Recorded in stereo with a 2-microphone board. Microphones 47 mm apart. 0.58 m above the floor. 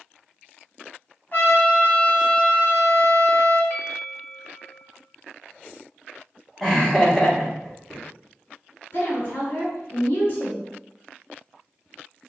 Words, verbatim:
Then I will tell her, and you too.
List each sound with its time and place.
1.3 s a trumpet: 40° left (ahead or behind), 1.1 m
3.7 s a bell: 45° left (ahead or behind), 0.8 m
6.6 s laughter: 10° left (ahead or behind), 1.9 m
8.9 s a woman speaking: 45° left (ahead or behind), 1.9 m